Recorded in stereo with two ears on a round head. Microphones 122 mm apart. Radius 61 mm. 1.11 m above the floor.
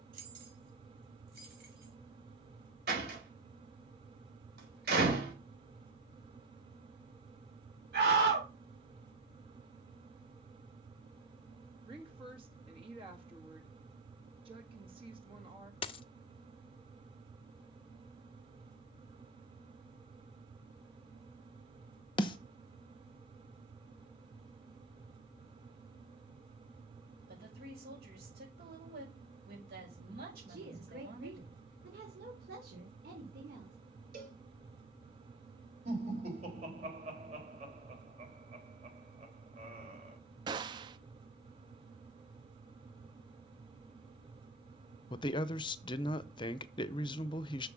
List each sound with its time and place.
0.1 s keys jangling: 75° right (ahead or behind), 4 m; by 1.9 s 80° right, 4.5 m
2.9 s a door slam: 90° right, 4.5 m
7.9 s a scream: 80° right, 4 m
11.8 s a woman speaking: 40° right (ahead or behind), 2 m
15.8 s a dropped coin: 40° left (ahead or behind), 0.5 m
22.2 s a snare drum: 35° left (ahead or behind), 0.8 m
27.3 s a woman speaking: 75° right (ahead or behind), 5.5 m
30.5 s a woman speaking: 75° right (ahead or behind), 3 m
34.1 s a cowbell: 70° right (ahead or behind), 6 m
35.9 s laughter: 50° right (ahead or behind), 4.5 m
40.5 s a gunshot: 35° right (ahead or behind), 0.6 m
45.1 s a man speaking: 35° left (ahead or behind), 0.6 m